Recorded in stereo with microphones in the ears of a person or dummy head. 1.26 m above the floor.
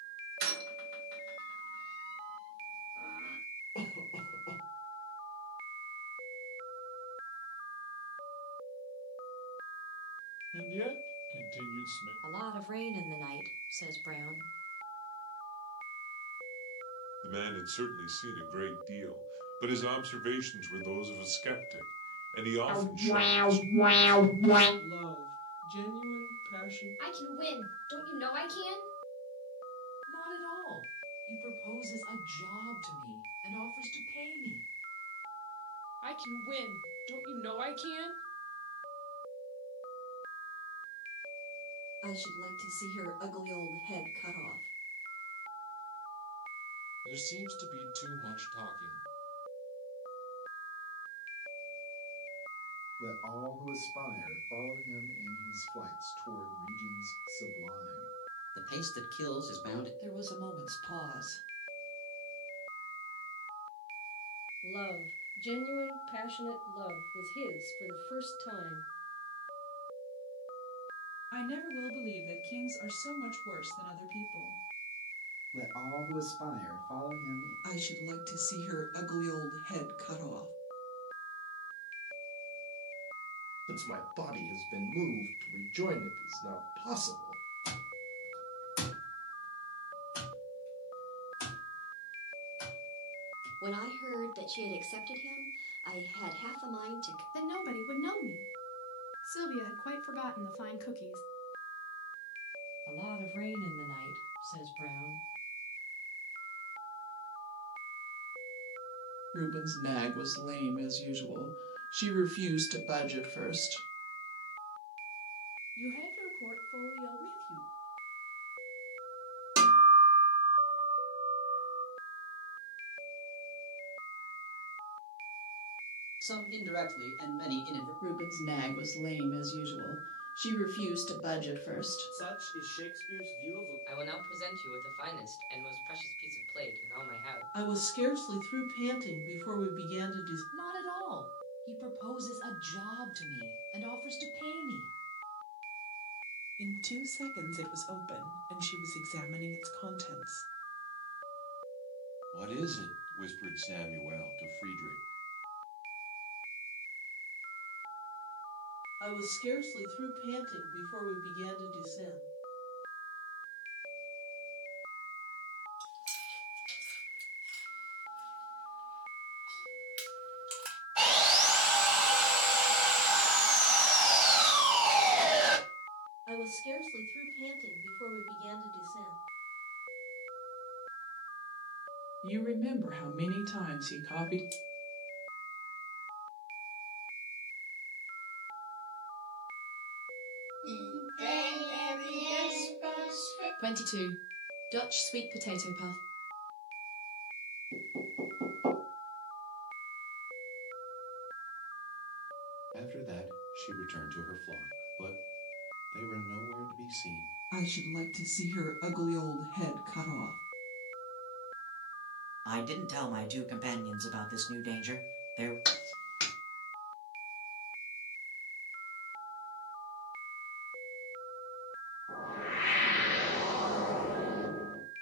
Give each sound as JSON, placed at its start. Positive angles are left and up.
{"t": 0.4, "sound": "a squeak", "side_deg": -55, "distance_m": 0.7}
{"t": 3.8, "sound": "a cough", "side_deg": 45, "distance_m": 0.9}
{"t": 10.5, "sound": "a man speaking", "side_deg": 50, "distance_m": 1.1}
{"t": 12.2, "sound": "a woman speaking", "side_deg": -70, "distance_m": 0.5}
{"t": 17.2, "sound": "a man speaking", "side_deg": -70, "distance_m": 0.6}
{"t": 22.7, "sound": "an alarm", "side_deg": 35, "distance_m": 1.0}
{"t": 24.8, "sound": "a woman speaking", "side_deg": 30, "distance_m": 0.7}
{"t": 27.0, "sound": "a woman speaking", "side_deg": 45, "distance_m": 1.2}
{"t": 30.1, "sound": "a woman speaking", "side_deg": 40, "distance_m": 0.9}
{"t": 36.0, "sound": "a woman speaking", "side_deg": -40, "distance_m": 0.5}
{"t": 42.0, "sound": "a woman speaking", "side_deg": 60, "distance_m": 0.9}
{"t": 47.0, "sound": "a man speaking", "side_deg": -35, "distance_m": 0.9}
{"t": 53.0, "sound": "a man speaking", "side_deg": 15, "distance_m": 0.7}
{"t": 58.5, "sound": "a man speaking", "side_deg": 75, "distance_m": 0.7}
{"t": 60.0, "sound": "a woman speaking", "side_deg": -25, "distance_m": 1.0}
{"t": 64.6, "sound": "a woman speaking", "side_deg": 30, "distance_m": 0.6}
{"t": 71.3, "sound": "a woman speaking", "side_deg": 45, "distance_m": 1.2}
{"t": 75.5, "sound": "a man speaking", "side_deg": -5, "distance_m": 0.8}
{"t": 77.6, "sound": "a woman speaking", "side_deg": 45, "distance_m": 0.7}
{"t": 83.7, "sound": "a man speaking", "side_deg": -60, "distance_m": 0.5}
{"t": 87.7, "sound": "an alarm clock", "side_deg": 60, "distance_m": 0.7}
{"t": 93.6, "sound": "a woman speaking", "side_deg": -30, "distance_m": 0.7}
{"t": 97.3, "sound": "a woman speaking", "side_deg": 75, "distance_m": 0.5}
{"t": 102.9, "sound": "a woman speaking", "side_deg": 40, "distance_m": 1.1}
{"t": 109.3, "sound": "a woman speaking", "side_deg": -70, "distance_m": 0.7}
{"t": 115.8, "sound": "a woman speaking", "side_deg": 55, "distance_m": 0.6}
{"t": 119.6, "sound": "a guitar", "side_deg": -20, "distance_m": 0.7}
{"t": 126.2, "sound": "a man speaking", "side_deg": 20, "distance_m": 1.0}
{"t": 128.0, "sound": "a woman speaking", "side_deg": 40, "distance_m": 0.6}
{"t": 132.1, "sound": "a man speaking", "side_deg": 50, "distance_m": 0.9}
{"t": 133.9, "sound": "a man speaking", "side_deg": 5, "distance_m": 0.9}
{"t": 137.5, "sound": "a woman speaking", "side_deg": 40, "distance_m": 0.6}
{"t": 140.5, "sound": "a woman speaking", "side_deg": -25, "distance_m": 0.6}
{"t": 146.6, "sound": "a woman speaking", "side_deg": -15, "distance_m": 0.6}
{"t": 152.3, "sound": "a man speaking", "side_deg": -10, "distance_m": 0.5}
{"t": 159.0, "sound": "a woman speaking", "side_deg": 30, "distance_m": 0.9}
{"t": 165.8, "sound": "chewing", "side_deg": -5, "distance_m": 1.0}
{"t": 171.0, "sound": "sawing", "side_deg": -5, "distance_m": 0.8}
{"t": 176.3, "sound": "a woman speaking", "side_deg": 30, "distance_m": 0.8}
{"t": 182.2, "sound": "a woman speaking", "side_deg": 0, "distance_m": 0.7}
{"t": 184.5, "sound": "a pop", "side_deg": 40, "distance_m": 1.2}
{"t": 190.6, "sound": "singing", "side_deg": -30, "distance_m": 1.0}
{"t": 193.6, "sound": "a woman speaking", "side_deg": 45, "distance_m": 0.6}
{"t": 197.7, "sound": "knocking", "side_deg": -30, "distance_m": 1.2}
{"t": 202.7, "sound": "a man speaking", "side_deg": -5, "distance_m": 0.6}
{"t": 207.5, "sound": "a woman speaking", "side_deg": 45, "distance_m": 1.2}
{"t": 212.4, "sound": "a man speaking", "side_deg": -75, "distance_m": 0.7}
{"t": 215.7, "sound": "a clap", "side_deg": 70, "distance_m": 0.8}
{"t": 222.1, "sound": "a whoosh", "side_deg": 60, "distance_m": 1.2}